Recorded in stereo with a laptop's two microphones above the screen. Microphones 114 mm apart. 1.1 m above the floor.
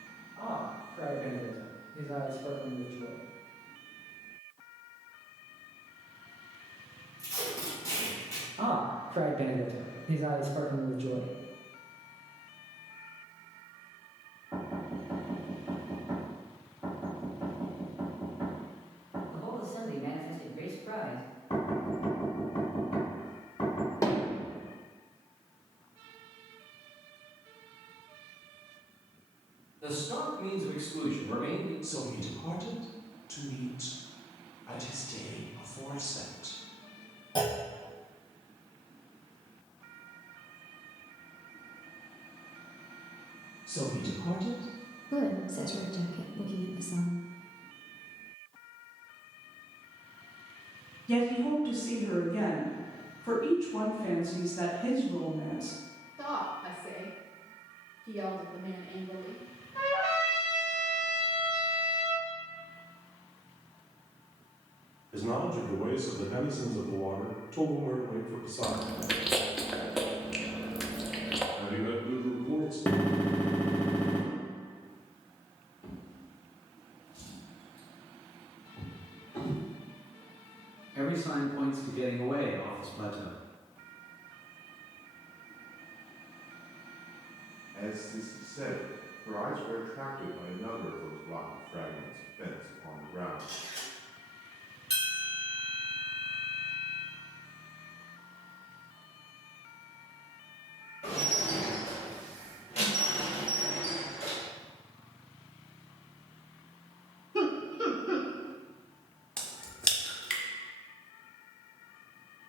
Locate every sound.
0.3 s a man speaking: 60° right (ahead or behind), 2.0 m
7.2 s tape being pulled: 30° left (ahead or behind), 0.8 m
8.6 s a man speaking: 65° right (ahead or behind), 0.6 m
14.5 s knocking: 15° right (ahead or behind), 1.7 m
19.3 s a man speaking: 65° left (ahead or behind), 1.4 m
21.5 s knocking: 70° left (ahead or behind), 1.8 m
24.0 s hammering: 30° left (ahead or behind), 0.9 m
29.8 s a man speaking: 20° right (ahead or behind), 2.0 m
31.8 s a woman speaking: 25° left (ahead or behind), 1.0 m
37.4 s a clunk: 40° left (ahead or behind), 0.7 m
43.7 s a woman speaking: 50° left (ahead or behind), 0.6 m
45.1 s a woman speaking: 40° left (ahead or behind), 0.5 m
51.1 s a woman speaking: 35° left (ahead or behind), 1.7 m
56.2 s a woman speaking: 10° right (ahead or behind), 0.9 m
59.8 s a trumpet: 65° left (ahead or behind), 1.2 m
65.1 s a man speaking: 35° right (ahead or behind), 1.8 m
68.6 s chewing: centre (ahead or behind), 0.5 m
71.6 s a man speaking: centre (ahead or behind), 1.1 m
72.9 s a gunshot: 15° left (ahead or behind), 0.6 m
75.8 s a drawer: 50° left (ahead or behind), 1.1 m
80.9 s a man speaking: 25° right (ahead or behind), 1.4 m
87.7 s a man speaking: 25° right (ahead or behind), 0.8 m
93.4 s a camera shutter: 65° right (ahead or behind), 1.7 m
94.9 s a bell: 60° right (ahead or behind), 1.1 m
101.0 s dishes clattering: 65° left (ahead or behind), 1.2 m
107.3 s laughter: 30° right (ahead or behind), 1.7 m
109.4 s a crack: 10° left (ahead or behind), 0.7 m